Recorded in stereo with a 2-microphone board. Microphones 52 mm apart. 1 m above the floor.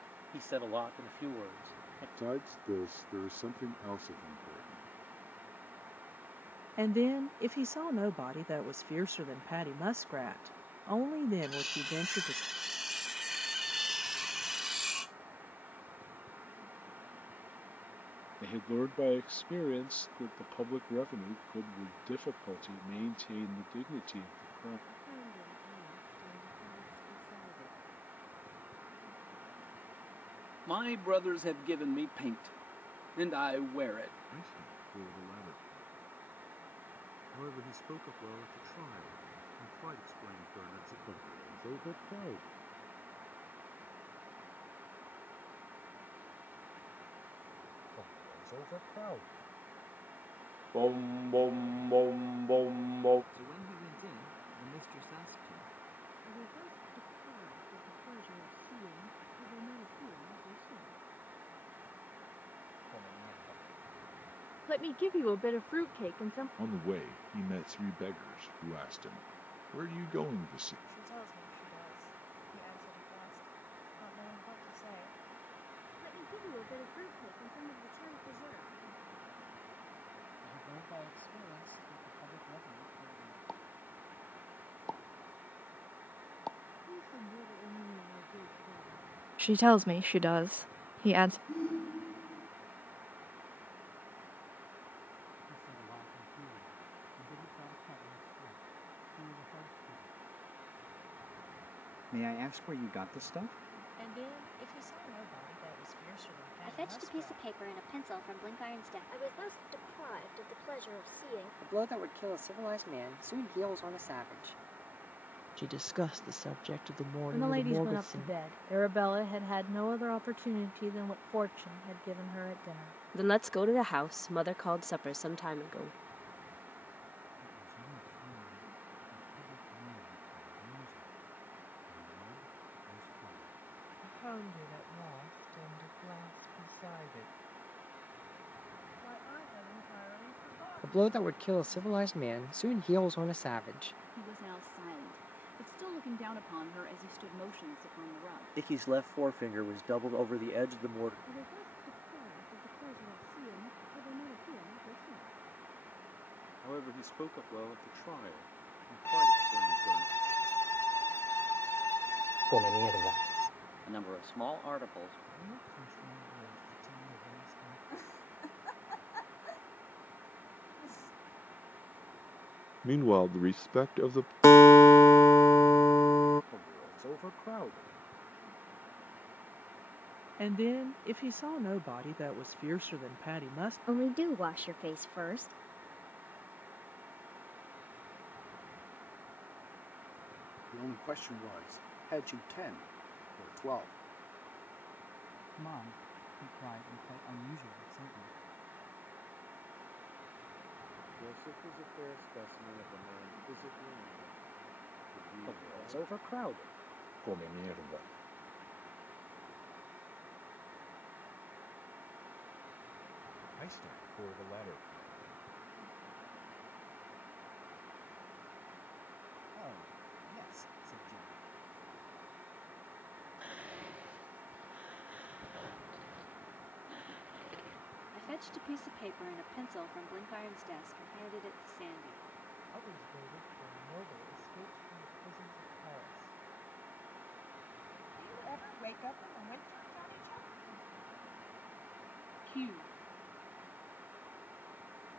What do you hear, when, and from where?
0.3 s a man speaking: 55° right (ahead or behind)
2.2 s a man speaking: 45° right (ahead or behind)
6.8 s a woman speaking: 55° right (ahead or behind)
11.4 s cutlery clinking: 5° right (ahead or behind)
18.4 s a man speaking: 30° left (ahead or behind)
24.9 s a woman speaking: 30° left (ahead or behind)
30.7 s a man speaking: 30° right (ahead or behind)
34.3 s a man speaking: 5° right (ahead or behind)
37.3 s a man speaking: 85° right
41.1 s a man speaking: 70° left (ahead or behind)
48.0 s a man speaking: 85° left
50.7 s singing: 80° right
53.3 s a man speaking: 35° right (ahead or behind)
56.2 s a woman speaking: 30° right (ahead or behind)
62.9 s a man speaking: 75° left (ahead or behind)
64.7 s a woman speaking: 35° left (ahead or behind)
66.6 s a man speaking: 25° right (ahead or behind)
70.9 s a woman speaking: 60° left (ahead or behind)
76.0 s a woman speaking: 55° left (ahead or behind)
80.4 s a man speaking: 35° left (ahead or behind)
83.5 s a pop: 15° left (ahead or behind)
86.9 s a woman speaking: 65° left (ahead or behind)
89.4 s a woman speaking: 35° right (ahead or behind)
91.5 s a shout: 30° left (ahead or behind)
95.5 s a man speaking: 50° left (ahead or behind)
102.1 s a man speaking: 60° right (ahead or behind)
104.0 s a woman speaking: 5° left (ahead or behind)
106.7 s a woman speaking: 15° left (ahead or behind)
109.1 s a woman speaking: 35° left (ahead or behind)
111.6 s a man speaking: 45° right (ahead or behind)
115.6 s a woman speaking: 15° right (ahead or behind)
117.3 s a woman speaking: 50° right (ahead or behind)
123.1 s a woman speaking: 5° left (ahead or behind)
127.4 s a man speaking: 65° right (ahead or behind)
134.0 s a woman speaking: 40° left (ahead or behind)
139.0 s a woman speaking: 60° left (ahead or behind)
140.8 s a man speaking: 25° left (ahead or behind)
144.2 s a woman speaking: 45° right (ahead or behind)
148.6 s a man speaking: 55° right (ahead or behind)
151.2 s a woman speaking: 55° right (ahead or behind)
156.6 s a man speaking: 60° left (ahead or behind)
159.1 s a violin: 60° left (ahead or behind)
162.5 s a man speaking: 70° right (ahead or behind)
163.9 s a man speaking: 30° left (ahead or behind)
165.3 s a woman speaking: 80° right
167.9 s a giggle: 65° left (ahead or behind)
172.8 s a man speaking: 20° left (ahead or behind)
174.4 s a guitar: 70° left (ahead or behind)
176.5 s a man speaking: 60° left (ahead or behind)
180.4 s a woman speaking: 45° right (ahead or behind)
183.9 s a woman speaking: 40° right (ahead or behind)
190.7 s a man speaking: 60° left (ahead or behind)
195.6 s a man speaking: 60° left (ahead or behind)
201.2 s a man speaking: 40° right (ahead or behind)
205.5 s a man speaking: 5° left (ahead or behind)
207.2 s a man speaking: 80° right
213.6 s a man speaking: 70° left (ahead or behind)
219.6 s a man speaking: 80° right
223.4 s whispering: 30° right (ahead or behind)
228.1 s a woman speaking: 10° left (ahead or behind)
232.7 s a woman speaking: 85° right
238.2 s a woman speaking: 55° left (ahead or behind)
242.5 s a woman speaking: 40° left (ahead or behind)